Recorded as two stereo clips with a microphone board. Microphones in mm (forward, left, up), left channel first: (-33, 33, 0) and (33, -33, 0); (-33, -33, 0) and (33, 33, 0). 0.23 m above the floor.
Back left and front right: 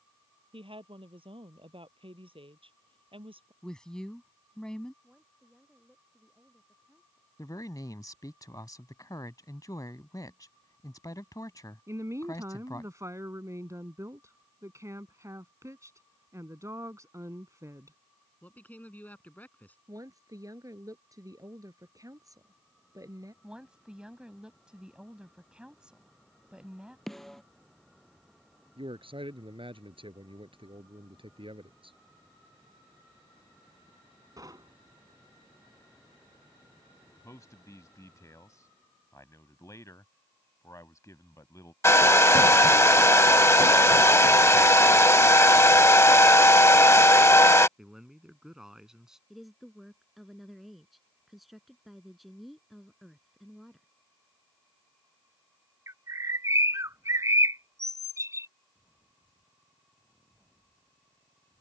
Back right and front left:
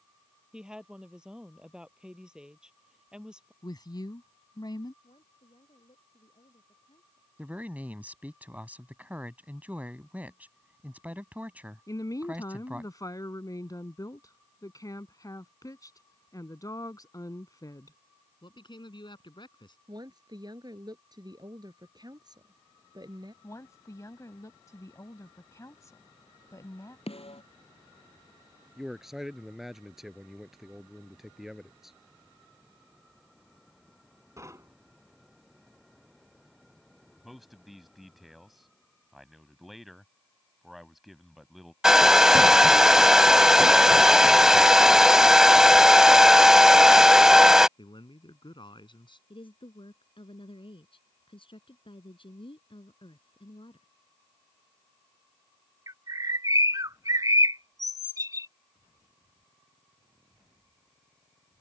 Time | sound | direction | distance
0.5 | a woman speaking | 35° right | ?
3.6 | a woman speaking | 145° right | ?
5.0 | a woman speaking | 130° right | ?
7.4 | a man speaking | 115° left | ?
11.9 | a woman speaking | 90° right | ?
18.4 | a man speaking | 155° right | ?
19.9 | a woman speaking | 5° left | ?
23.4 | a woman speaking | 115° right | ?
27.1 | a snare drum | 135° right | ?
28.8 | a man speaking | 40° right | ?
34.4 | knocking | 5° right | ?
37.2 | a man speaking | 135° left | ?
41.8 | a hair dryer | 125° left | ?
47.8 | a man speaking | 125° right | ?
49.3 | a woman speaking | 135° right | ?
55.9 | a bird | 5° left | ?